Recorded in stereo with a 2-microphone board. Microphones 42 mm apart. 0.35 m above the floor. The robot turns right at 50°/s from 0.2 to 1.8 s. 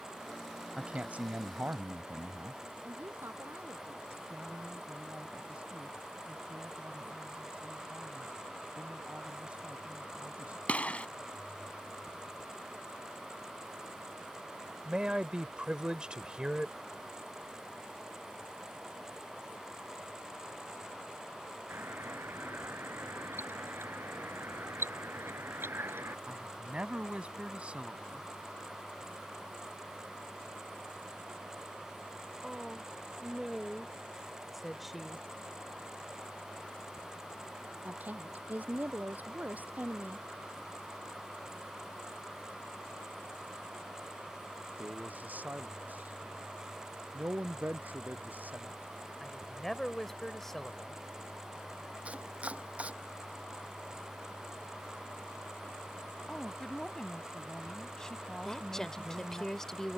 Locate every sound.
0.8 s a man speaking: 150° right; by 2.6 s 100° right
2.8 s a woman speaking: 85° right
4.3 s a woman speaking: 35° right (ahead or behind)
10.7 s a gunshot: 35° left (ahead or behind)
14.8 s a man speaking: 25° right (ahead or behind)
21.7 s a doorbell: 75° right (ahead or behind)
26.3 s a man speaking: 30° right (ahead or behind)
32.4 s a woman speaking: 5° right (ahead or behind)
37.9 s a woman speaking: 45° right (ahead or behind)
44.8 s a man speaking: 45° right (ahead or behind)
49.2 s a man speaking: 10° left (ahead or behind)
52.0 s chopping: 35° right (ahead or behind)
56.3 s a woman speaking: 15° left (ahead or behind)
58.5 s a woman speaking: 15° left (ahead or behind)